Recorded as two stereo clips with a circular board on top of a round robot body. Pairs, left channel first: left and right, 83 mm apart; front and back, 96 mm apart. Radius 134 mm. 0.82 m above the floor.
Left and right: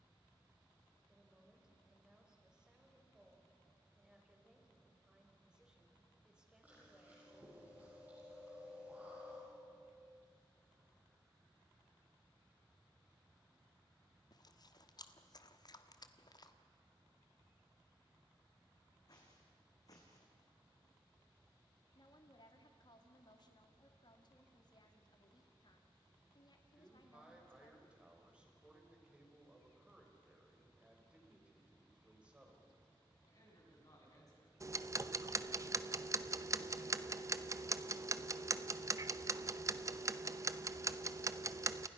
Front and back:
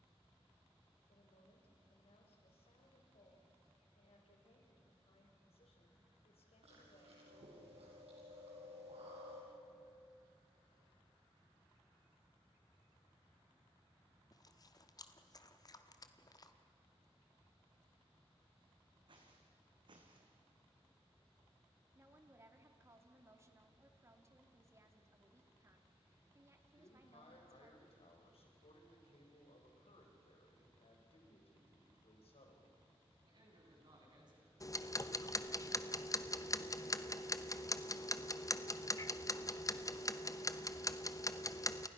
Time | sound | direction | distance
1.1 | a woman speaking | 10° right | 5 m
6.6 | chewing | 165° right | 7.5 m
14.3 | chewing | 50° left | 1.3 m
19.1 | footsteps | 140° left | 3.5 m
21.9 | a woman speaking | 120° left | 2.5 m
26.8 | a man speaking | 15° right | 5 m
33.2 | a man speaking | 135° left | 6.5 m
34.6 | ticking | 45° right | 1.0 m